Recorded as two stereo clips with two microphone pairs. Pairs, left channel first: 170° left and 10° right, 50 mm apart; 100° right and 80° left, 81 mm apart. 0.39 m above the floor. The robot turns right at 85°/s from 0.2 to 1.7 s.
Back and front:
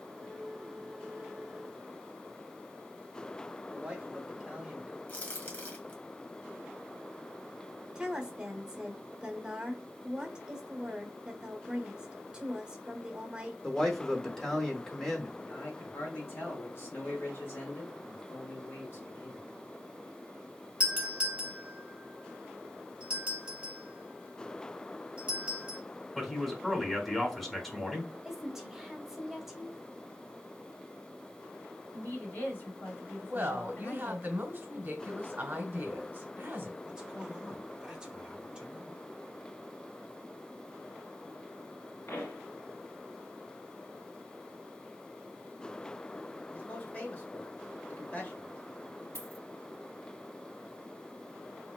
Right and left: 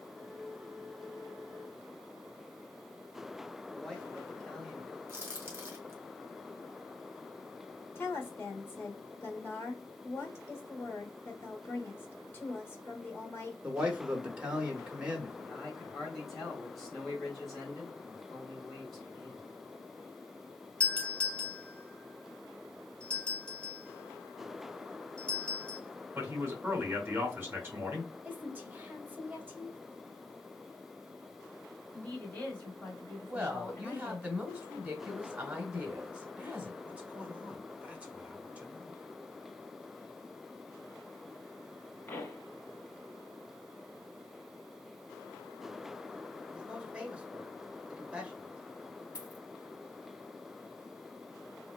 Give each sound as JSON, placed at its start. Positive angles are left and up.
{"t": 3.7, "sound": "a man speaking", "azimuth_deg": -30, "distance_m": 1.1}
{"t": 5.1, "sound": "a crack", "azimuth_deg": 130, "distance_m": 1.1}
{"t": 8.0, "sound": "a woman speaking", "azimuth_deg": -70, "distance_m": 1.1}
{"t": 13.6, "sound": "a man speaking", "azimuth_deg": 125, "distance_m": 0.8}
{"t": 15.4, "sound": "a man speaking", "azimuth_deg": 170, "distance_m": 2.0}
{"t": 20.8, "sound": "a doorbell", "azimuth_deg": -45, "distance_m": 1.7}
{"t": 26.1, "sound": "a man speaking", "azimuth_deg": 85, "distance_m": 1.0}
{"t": 28.2, "sound": "a woman speaking", "azimuth_deg": 55, "distance_m": 0.9}
{"t": 31.9, "sound": "a woman speaking", "azimuth_deg": -175, "distance_m": 1.6}
{"t": 33.3, "sound": "a woman speaking", "azimuth_deg": 5, "distance_m": 1.1}
{"t": 36.8, "sound": "a man speaking", "azimuth_deg": 35, "distance_m": 0.9}
{"t": 42.1, "sound": "a pop", "azimuth_deg": -165, "distance_m": 1.1}
{"t": 46.5, "sound": "a man speaking", "azimuth_deg": 150, "distance_m": 1.3}
{"t": 49.1, "sound": "a dropped coin", "azimuth_deg": 150, "distance_m": 1.7}